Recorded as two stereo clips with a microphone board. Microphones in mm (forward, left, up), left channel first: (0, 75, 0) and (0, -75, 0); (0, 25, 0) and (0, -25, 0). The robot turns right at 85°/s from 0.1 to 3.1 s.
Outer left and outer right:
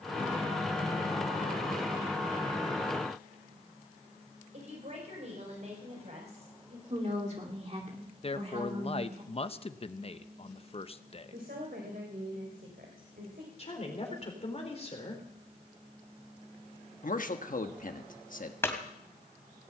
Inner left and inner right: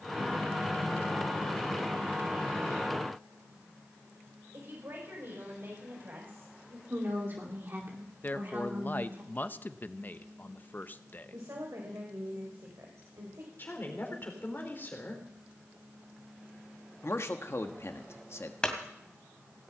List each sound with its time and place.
4.5 s a woman speaking: 60° right (ahead or behind), 5 m
6.9 s a woman speaking: 45° right (ahead or behind), 2.5 m
8.2 s a man speaking: 40° left (ahead or behind), 0.7 m
11.3 s a woman speaking: 75° right (ahead or behind), 3.5 m
13.6 s a woman speaking: 45° left (ahead or behind), 3.5 m
17.0 s a man speaking: 60° left (ahead or behind), 1.3 m
18.6 s a clunk: 15° left (ahead or behind), 2 m